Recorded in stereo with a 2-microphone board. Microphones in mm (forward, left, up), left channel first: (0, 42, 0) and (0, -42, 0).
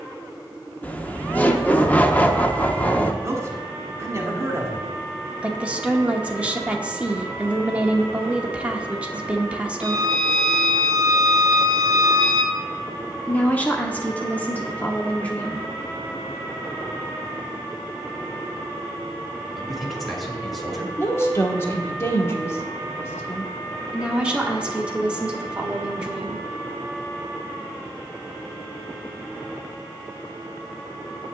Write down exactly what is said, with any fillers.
Oops, I never heard of it. Like the stern lights of a ship at sea, illuminating only the path which has been passed over. Now I shall ask you to listen to the following dream. You think it's nicer to be a soldier? Those stones can be dangerous, sister. Now I shall ask you to listen to the following dream.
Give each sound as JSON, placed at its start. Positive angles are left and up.
{"t": 0.8, "sound": "laughter", "side_deg": 20, "distance_m": 0.7}
{"t": 3.2, "sound": "a man speaking", "side_deg": -35, "distance_m": 1.5}
{"t": 5.4, "sound": "a woman speaking", "side_deg": -15, "distance_m": 0.9}
{"t": 9.8, "sound": "a violin", "side_deg": -50, "distance_m": 1.2}
{"t": 13.3, "sound": "a woman speaking", "side_deg": 20, "distance_m": 0.7}
{"t": 19.6, "sound": "a man speaking", "side_deg": 0, "distance_m": 2.0}
{"t": 21.0, "sound": "a woman speaking", "side_deg": 30, "distance_m": 1.3}
{"t": 23.9, "sound": "a woman speaking", "side_deg": -15, "distance_m": 1.3}